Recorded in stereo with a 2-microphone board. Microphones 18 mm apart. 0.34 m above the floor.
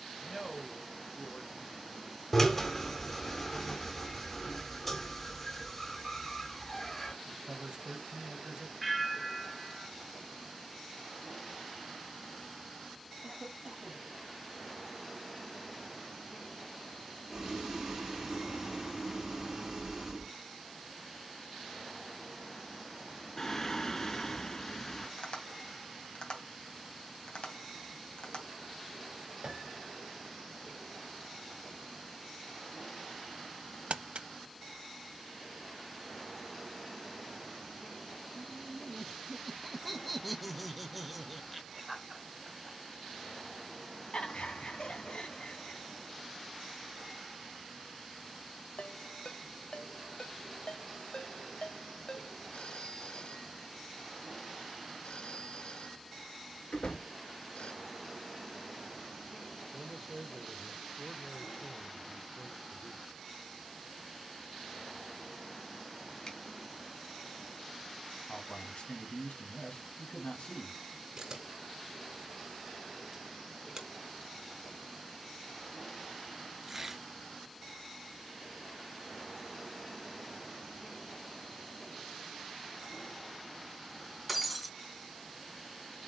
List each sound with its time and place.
0.2 s a woman speaking: centre (ahead or behind), 1.6 m; by 2.2 s 45° left (ahead or behind), 2 m
2.3 s a drill: 15° left (ahead or behind), 1.9 m
7.3 s a man speaking: 55° right (ahead or behind), 1.6 m
8.8 s a bell: centre (ahead or behind), 0.6 m
13.2 s a cough: 50° right (ahead or behind), 2 m
17.3 s boiling: 30° right (ahead or behind), 4 m
23.4 s singing: 30° left (ahead or behind), 1.1 m
25.2 s tapping: 60° left (ahead or behind), 2.5 m
29.4 s a piano: 35° right (ahead or behind), 2.0 m
33.9 s crumpling: 65° right (ahead or behind), 0.5 m
38.4 s laughter: 5° right (ahead or behind), 0.8 m
44.1 s laughter: 65° left (ahead or behind), 2.5 m
48.8 s a ringtone: 60° left (ahead or behind), 1.2 m
52.5 s a phone ringing: 60° left (ahead or behind), 1.1 m
56.7 s a door slam: 70° left (ahead or behind), 3 m
59.7 s a man speaking: 10° right (ahead or behind), 0.9 m
66.3 s a finger snap: 45° left (ahead or behind), 2.5 m
68.3 s a man speaking: 55° left (ahead or behind), 2.5 m
71.2 s a camera shutter: 35° right (ahead or behind), 4 m
76.6 s tearing paper: 10° right (ahead or behind), 1.0 m
84.3 s breaking glass: 5° right (ahead or behind), 2 m